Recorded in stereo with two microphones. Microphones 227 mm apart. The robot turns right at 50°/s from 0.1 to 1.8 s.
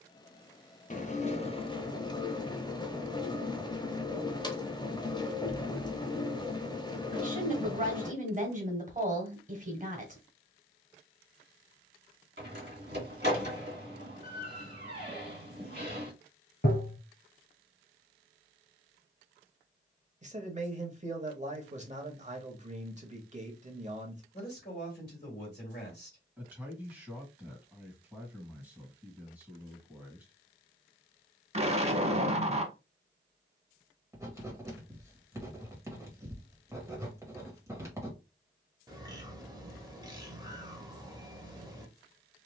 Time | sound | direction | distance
0.9 | dishes clattering | 100° left | 0.7 m
7.1 | a woman speaking | 35° right (ahead or behind) | 1.5 m
12.4 | a door slam | 50° right (ahead or behind) | 1.9 m
16.6 | tapping | 50° left (ahead or behind) | 0.7 m
20.2 | a man speaking | 35° right (ahead or behind) | 1.0 m
24.3 | a man speaking | 40° left (ahead or behind) | 2 m
26.4 | a man speaking | 5° right (ahead or behind) | 1.9 m
31.5 | an explosion | 30° right (ahead or behind) | 0.6 m
34.1 | writing | 15° right (ahead or behind) | 1.4 m
38.9 | a bird | 20° right (ahead or behind) | 1.1 m